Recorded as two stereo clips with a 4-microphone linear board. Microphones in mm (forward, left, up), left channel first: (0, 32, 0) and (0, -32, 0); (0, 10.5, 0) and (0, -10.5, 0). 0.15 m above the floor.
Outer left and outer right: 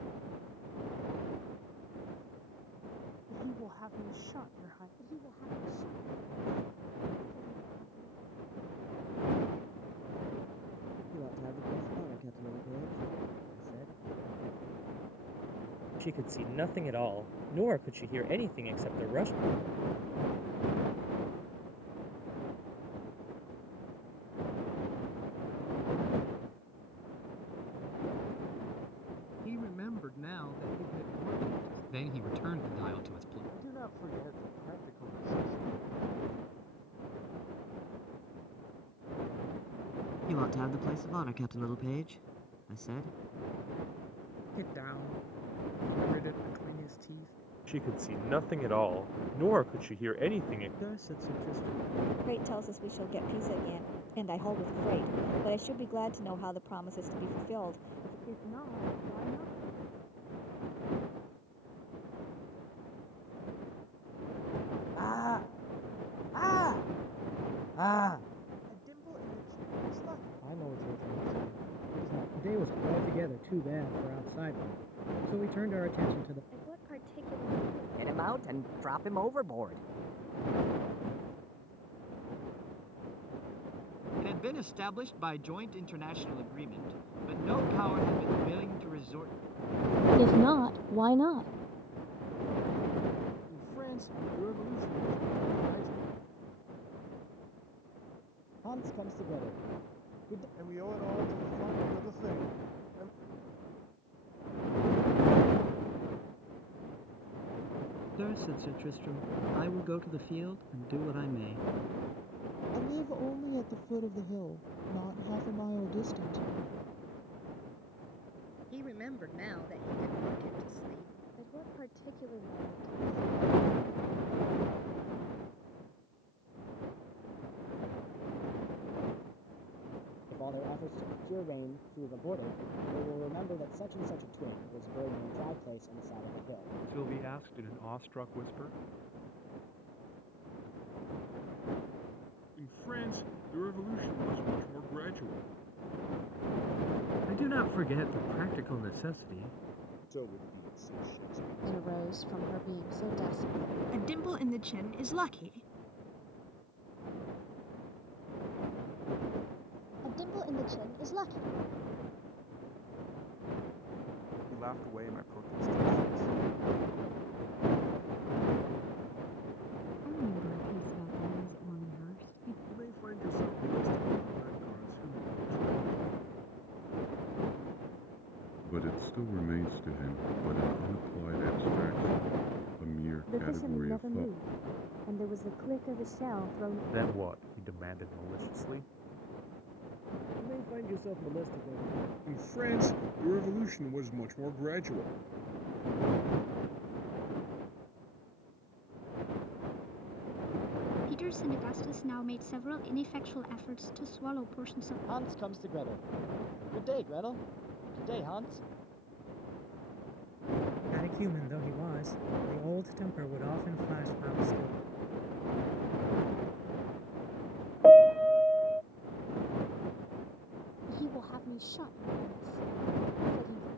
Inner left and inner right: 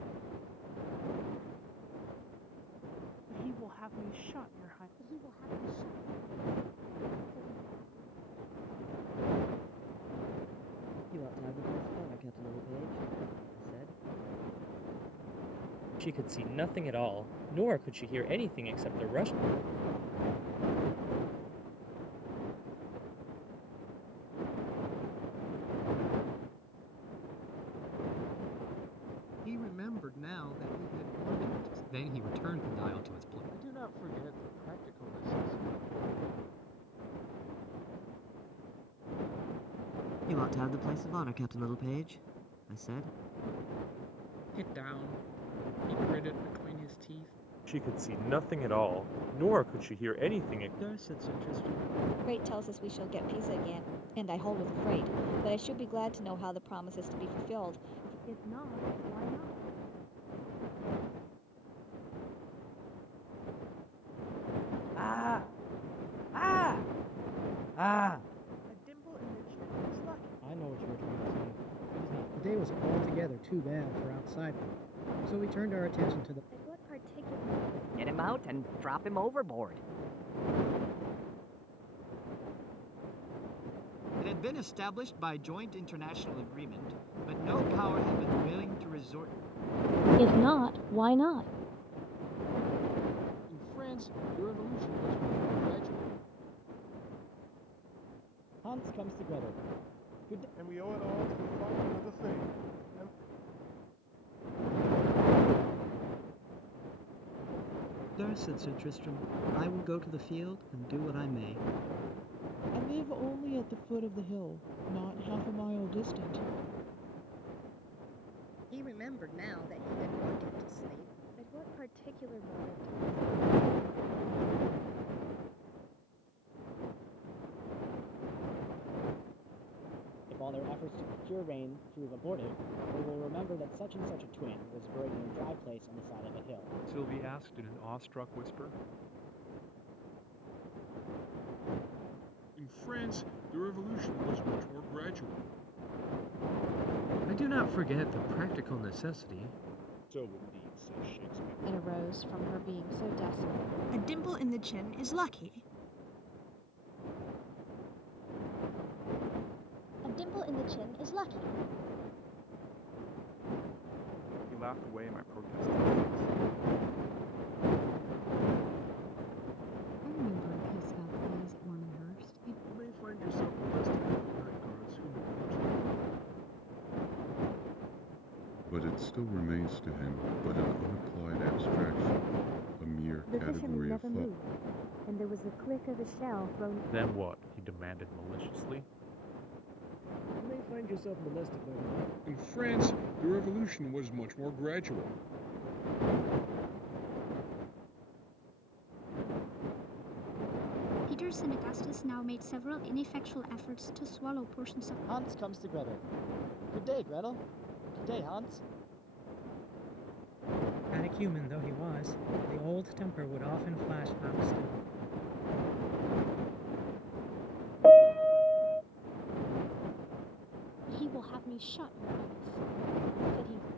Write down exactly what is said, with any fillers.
But he will have me shut, your highness. But he will have me shut. You ought to have the best fun. I kept another page, I said. She could see nothing at all, nor could she hear anything except the rush. He remembered now that he had warned him. Then he returned the dial to its place. I do not forget the practicalness. You ought to have the place of honor, Captain Littlepage, I said. Get down, he gritted between his teeth. She could see nothing at all, nor could she hear anything. Sir, said Sir Tristram. Fate tells us we shall get Pisa again, and I hold with Freight, but I should be glad to know how the promise is to be fulfilled. If not, why not? Ah! Ah! Ah! A dimple in the chin is lucky. I know what you're trying to say. The day was altogether too bad for outside them, so we turned our attention to the... At what particular... Get him out and drop him overboard. It had been established by joint international agreement, but no power had been willing to resort... If not, why not? In France, the revolution was gradual. Hans comes together. Good and we owe it all to the finding of the thing. And Sir, said Sir Tristram, I will go to the field and do what I may. I live only at the foot of the hill, not half a mile distant. He remembered now that he had wanted to sleep. At what particular moment? If all their efforts to procure rain prove abortive, they will remember that such and such a twin was buried in a dry place on the side of a hill. Sylvie asked in an awestruck whisper. In France, the revolution was much more gradual. I do not forget the practical necessity. So indeed, says Shakespeare. It arose from her being so desolate. A dimple in the chin is lucky. A dimple in the chin is lucky. He laughed away my protest. I remember a piece about the ladies at Warminghurst. You may find yourself arrested by blackguards who neglect. But it still remains to him but an unapplied abstraction, a mere the category of thought. Moved, and there was the click of a shell thrown... Then what? He demanded maliciously. You may find yourself molested by the black. In France, the revolution was much more gradual. Peters and Augustus now made several ineffectual efforts to swallow portions of... Hans comes to Gretel. Good day, Gretel. Good day, Hans. Catechumen though he was, the old temper would often flash out still. He will have me shut, Your Highness. But he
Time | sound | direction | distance
3.3 | a woman speaking | 80° right | ?
5.0 | a woman speaking | 60° left (ahead or behind) | ?
11.1 | a man speaking | 60° right (ahead or behind) | ?
16.0 | a man speaking | 40° right (ahead or behind) | ?
29.4 | a woman speaking | 25° left (ahead or behind) | ?
31.9 | a man speaking | centre (ahead or behind) | ?
33.5 | a man speaking | 50° left (ahead or behind) | ?
40.3 | a man speaking | 10° left (ahead or behind) | ?
44.5 | a woman speaking | 50° left (ahead or behind) | ?
47.7 | a man speaking | 15° right (ahead or behind) | ?
50.8 | a man speaking | 45° left (ahead or behind) | ?
52.3 | a woman speaking | 40° left (ahead or behind) | ?
58.3 | a woman speaking | 45° left (ahead or behind) | ?
65.0 | a scream | 80° left | ?
68.7 | a woman speaking | 75° right (ahead or behind) | ?
70.4 | a man speaking | 60° left (ahead or behind) | ?
72.4 | a man speaking | 30° right (ahead or behind) | ?
76.5 | a woman speaking | 10° right (ahead or behind) | ?
78.0 | a man speaking | 65° right (ahead or behind) | ?
84.2 | a man speaking | 20° right (ahead or behind) | ?
90.2 | a woman speaking | 75° right (ahead or behind) | ?
93.5 | a man speaking | 45° left (ahead or behind) | ?
98.6 | a man speaking | 60° left (ahead or behind) | ?
100.6 | a man speaking | 55° right (ahead or behind) | ?
108.2 | a man speaking | 30° right (ahead or behind) | ?
112.7 | a woman speaking | 70° left (ahead or behind) | ?
118.7 | a woman speaking | 15° right (ahead or behind) | ?
121.4 | a woman speaking | 70° left (ahead or behind) | ?
130.3 | a man speaking | 65° left (ahead or behind) | ?
136.9 | a man speaking | 25° left (ahead or behind) | ?
142.6 | a man speaking | 30° left (ahead or behind) | ?
147.3 | a man speaking | 35° left (ahead or behind) | ?
150.1 | a man speaking | 65° left (ahead or behind) | ?
151.7 | a woman speaking | 75° left (ahead or behind) | ?
153.9 | a woman speaking | 20° right (ahead or behind) | ?
160.0 | a woman speaking | 60° right (ahead or behind) | ?
164.5 | a man speaking | 60° right (ahead or behind) | ?
170.1 | a woman speaking | 30° left (ahead or behind) | ?
172.7 | a man speaking | 45° left (ahead or behind) | ?
178.7 | a man speaking | 35° left (ahead or behind) | ?
183.3 | a woman speaking | 60° right (ahead or behind) | ?
186.9 | a man speaking | 55° right (ahead or behind) | ?
190.4 | a man speaking | 40° right (ahead or behind) | ?
192.3 | a man speaking | 50° right (ahead or behind) | ?
201.1 | a woman speaking | 20° left (ahead or behind) | ?
205.1 | a man speaking | 15° left (ahead or behind) | ?
210.9 | a man speaking | 50° right (ahead or behind) | ?
217.8 | a piano | 10° right (ahead or behind) | ?
220.9 | a woman speaking | 60° left (ahead or behind) | ?